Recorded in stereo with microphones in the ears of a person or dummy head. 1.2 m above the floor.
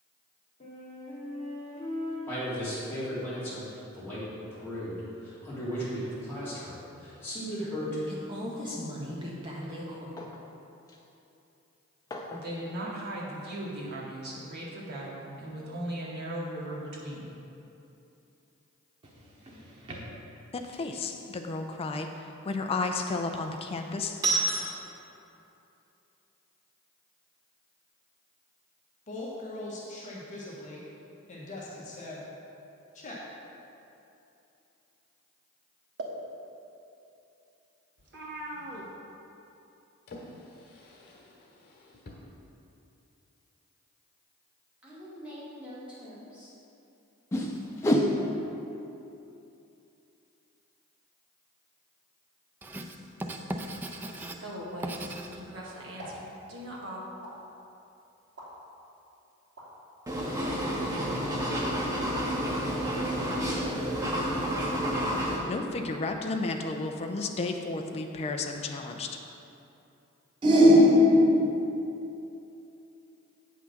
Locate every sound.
0.6 s a flute: 45° left (ahead or behind), 2.5 m
2.3 s a man speaking: 10° left (ahead or behind), 3.5 m
8.1 s a woman speaking: 25° right (ahead or behind), 1.4 m
10.2 s a clink: 20° left (ahead or behind), 0.5 m
12.3 s a woman speaking: 65° right (ahead or behind), 2.0 m
19.0 s a drawer: 30° right (ahead or behind), 1.2 m
20.5 s a woman speaking: 30° left (ahead or behind), 0.6 m
24.2 s breaking glass: 25° right (ahead or behind), 1.9 m
29.1 s a woman speaking: 40° left (ahead or behind), 1.5 m
36.0 s a pop: 75° right (ahead or behind), 1.3 m
38.0 s a cat meowing: 65° right (ahead or behind), 2.5 m
40.1 s a drawer: 50° left (ahead or behind), 1.2 m
44.8 s a woman speaking: 10° right (ahead or behind), 2.5 m
47.3 s a whoosh: 15° left (ahead or behind), 0.7 m
52.6 s writing: 15° right (ahead or behind), 0.5 m
54.4 s a woman speaking: 75° right (ahead or behind), 1.8 m
56.0 s a pop: 80° right, 3 m
60.1 s writing: 20° right (ahead or behind), 1.2 m
65.5 s a woman speaking: 35° left (ahead or behind), 0.6 m
70.4 s a shout: 30° right (ahead or behind), 2 m